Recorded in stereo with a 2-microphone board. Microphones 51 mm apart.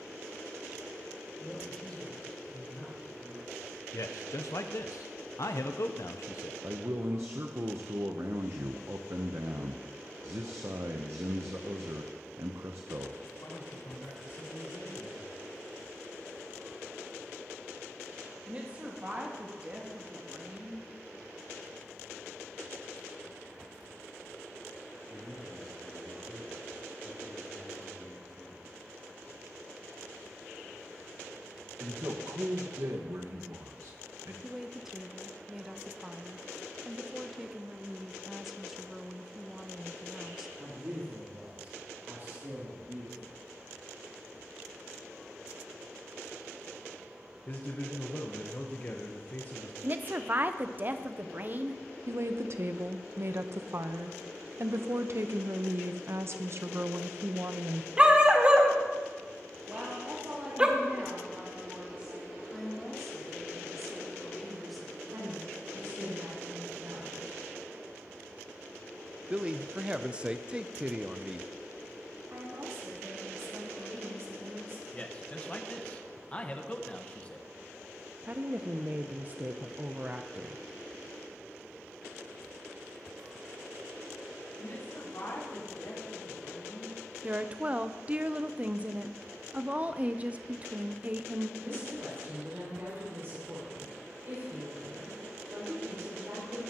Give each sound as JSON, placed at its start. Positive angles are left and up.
{"t": 1.4, "sound": "a man speaking", "side_deg": 15, "distance_m": 7.5}
{"t": 3.9, "sound": "a man speaking", "side_deg": 70, "distance_m": 0.6}
{"t": 6.6, "sound": "a man speaking", "side_deg": -55, "distance_m": 0.8}
{"t": 13.4, "sound": "a man speaking", "side_deg": 70, "distance_m": 5.0}
{"t": 18.5, "sound": "a woman speaking", "side_deg": -25, "distance_m": 2.5}
{"t": 25.1, "sound": "a man speaking", "side_deg": -20, "distance_m": 2.5}
{"t": 31.8, "sound": "a man speaking", "side_deg": -70, "distance_m": 1.6}
{"t": 34.4, "sound": "a woman speaking", "side_deg": -5, "distance_m": 0.6}
{"t": 40.6, "sound": "a man speaking", "side_deg": -50, "distance_m": 3.0}
{"t": 47.5, "sound": "a man speaking", "side_deg": 35, "distance_m": 1.0}
{"t": 49.8, "sound": "a woman speaking", "side_deg": -35, "distance_m": 0.7}
{"t": 52.1, "sound": "a woman speaking", "side_deg": -50, "distance_m": 0.8}
{"t": 58.0, "sound": "a dog barking", "side_deg": -25, "distance_m": 1.3}
{"t": 59.7, "sound": "a woman speaking", "side_deg": -40, "distance_m": 2.5}
{"t": 62.5, "sound": "a woman speaking", "side_deg": 0, "distance_m": 4.0}
{"t": 65.1, "sound": "a woman speaking", "side_deg": -70, "distance_m": 6.5}
{"t": 69.3, "sound": "a man speaking", "side_deg": -20, "distance_m": 0.5}
{"t": 72.3, "sound": "a woman speaking", "side_deg": -55, "distance_m": 3.5}
{"t": 74.9, "sound": "a man speaking", "side_deg": 25, "distance_m": 1.2}
{"t": 78.2, "sound": "a woman speaking", "side_deg": -30, "distance_m": 0.5}
{"t": 84.6, "sound": "a woman speaking", "side_deg": 85, "distance_m": 4.5}
{"t": 87.2, "sound": "a woman speaking", "side_deg": -25, "distance_m": 0.6}
{"t": 91.6, "sound": "a woman speaking", "side_deg": -55, "distance_m": 5.5}